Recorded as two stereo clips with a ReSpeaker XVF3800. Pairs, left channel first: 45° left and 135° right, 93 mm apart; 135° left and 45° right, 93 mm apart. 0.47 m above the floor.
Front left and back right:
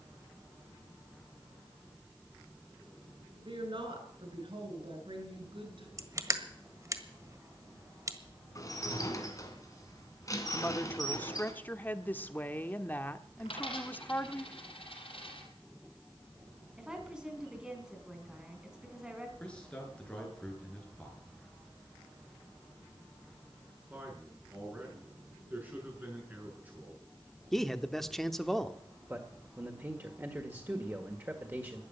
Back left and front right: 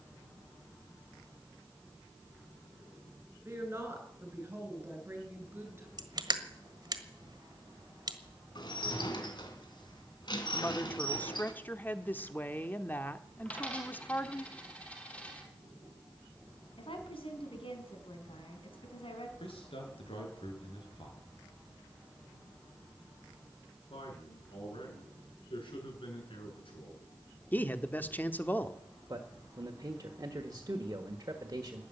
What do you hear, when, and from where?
3.5 s a woman speaking: 110° right, 4.5 m; by 5.9 s 115° right, 6 m
6.0 s crushing: 85° right, 1.5 m
8.6 s dishes clattering: 95° left, 2.5 m
10.5 s a woman speaking: 90° left, 1.1 m
13.4 s a dropped coin: 55° left, 4 m
16.8 s a woman speaking: 145° left, 4 m
19.4 s a man speaking: 125° left, 6 m
23.9 s a man speaking: 155° left, 7 m
27.5 s a man speaking: 130° left, 1.0 m
29.1 s a man speaking: 75° right, 1.7 m